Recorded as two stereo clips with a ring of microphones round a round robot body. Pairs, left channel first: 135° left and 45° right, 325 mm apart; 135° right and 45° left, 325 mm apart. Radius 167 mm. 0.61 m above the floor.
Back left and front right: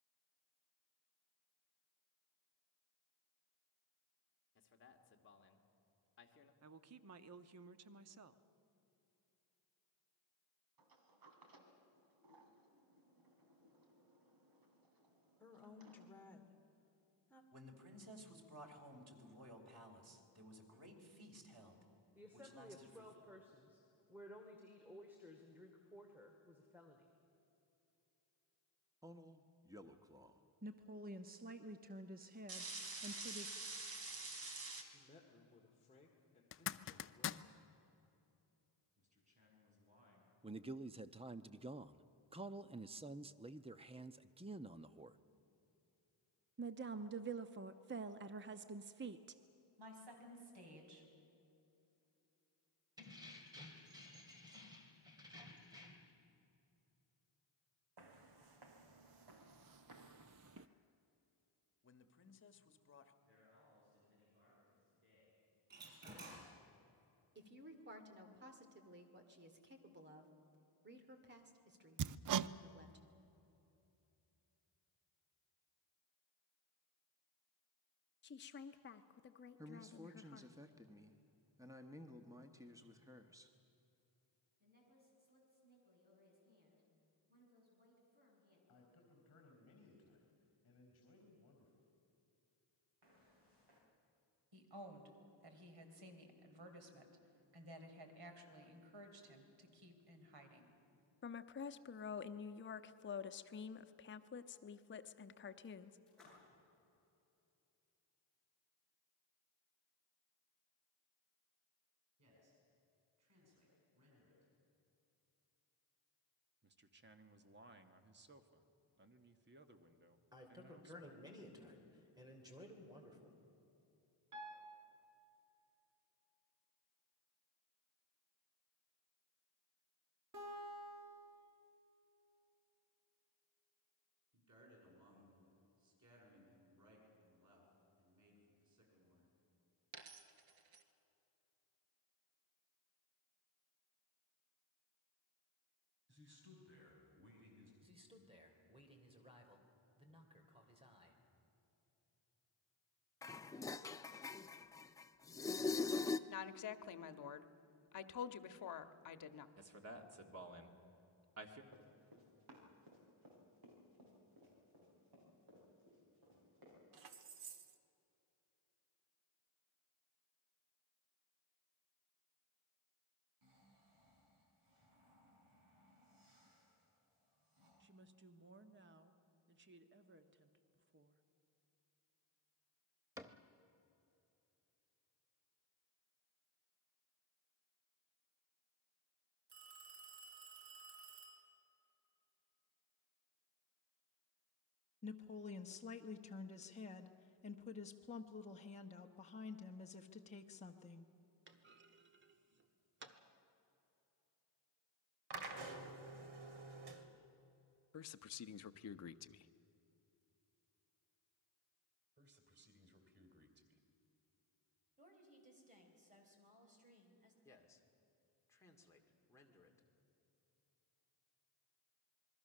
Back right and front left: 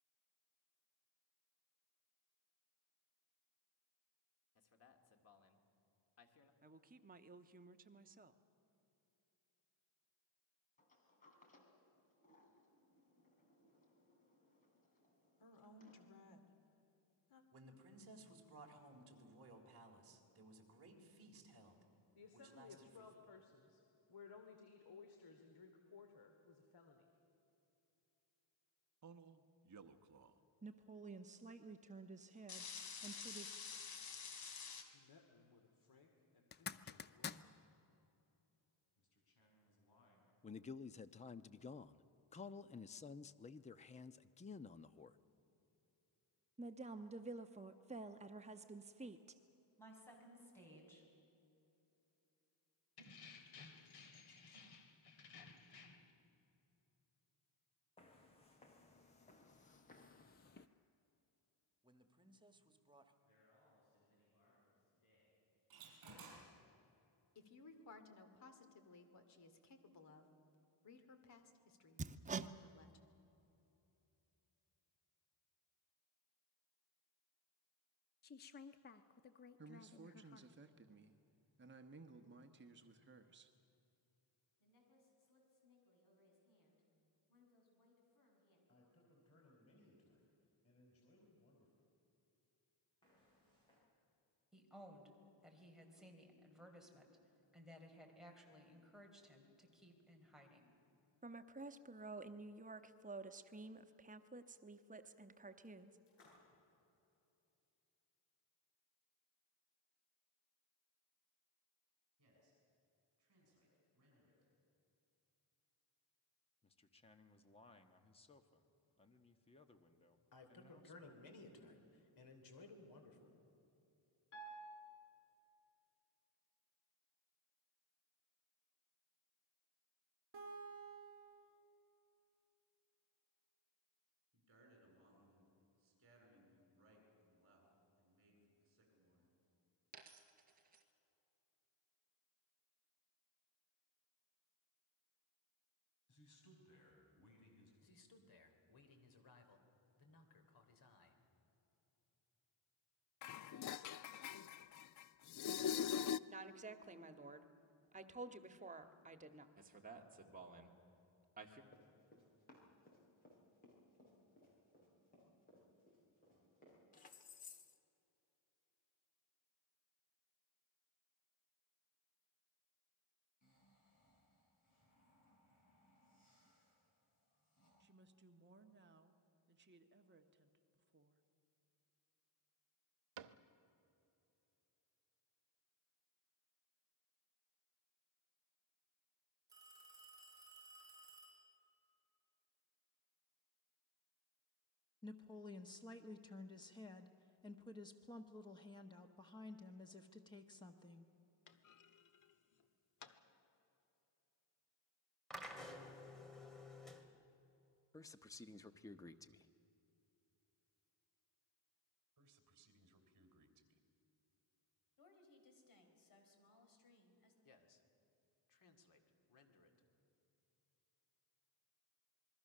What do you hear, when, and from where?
4.5 s a man speaking: 175° right, 2.0 m
6.6 s a woman speaking: 15° right, 0.9 m
10.8 s a sliding door: 70° right, 3 m
15.4 s a woman speaking: 140° right, 2.5 m
17.5 s a man speaking: straight ahead, 3 m
22.1 s a woman speaking: 130° right, 1.8 m
29.0 s a man speaking: 30° left, 0.9 m
30.6 s a woman speaking: 5° right, 0.8 m
32.5 s frying: 95° right, 2.5 m
34.9 s a man speaking: 155° right, 1.9 m
36.5 s a zipper: 175° left, 0.7 m
39.0 s a man speaking: 115° right, 7 m
40.4 s a man speaking: 95° right, 0.6 m
46.6 s a woman speaking: 15° right, 0.6 m
49.8 s a woman speaking: 50° right, 5 m
53.0 s keys jangling: 125° right, 2.5 m
58.0 s footsteps: 60° right, 2 m; by 60.7 s 85° right, 0.8 m
61.8 s a man speaking: 115° left, 1.4 m
63.2 s a man speaking: 105° right, 8 m
65.7 s a door slam: 15° left, 5 m
67.3 s a woman speaking: 100° right, 2 m
72.0 s hammering: 20° right, 0.5 m
78.2 s a woman speaking: 175° left, 0.8 m
79.6 s a man speaking: 30° left, 1.0 m
84.6 s a woman speaking: 105° right, 7 m
88.7 s a man speaking: straight behind, 4 m
93.0 s footsteps: 60° right, 10 m
94.5 s a woman speaking: 45° right, 3 m
101.2 s a woman speaking: 100° left, 0.9 m
106.1 s a splash: 135° right, 9.5 m
112.2 s a man speaking: straight ahead, 7 m
116.6 s a man speaking: 75° right, 1.3 m
120.3 s a man speaking: 125° right, 3 m
124.3 s a piano: 85° right, 3 m
130.3 s a guitar: 10° right, 5 m
134.3 s a man speaking: 5° right, 6.5 m
139.9 s a dropped coin: 20° right, 1.6 m
146.1 s a man speaking: 100° right, 4.5 m
147.8 s a man speaking: 120° right, 3 m
153.2 s dishes clattering: 145° right, 0.5 m
156.3 s a woman speaking: 110° left, 1.1 m
159.6 s a man speaking: 15° right, 2.0 m
161.7 s running footsteps: 70° right, 4 m
166.9 s keys jangling: 70° right, 1.2 m
173.4 s snoring: 70° right, 7.5 m
177.8 s a woman speaking: straight ahead, 1.3 m
183.2 s a cupboard door: 35° left, 0.8 m
189.5 s a phone ringing: 35° right, 4.5 m
195.0 s a woman speaking: 170° left, 1.1 m
201.5 s a clunk: 100° right, 1.2 m
205.3 s a drill: 45° right, 2.5 m
207.9 s a man speaking: 150° left, 0.8 m
212.2 s a man speaking: 15° left, 3 m
215.0 s a woman speaking: 110° right, 4 m
217.4 s a man speaking: 145° right, 2.5 m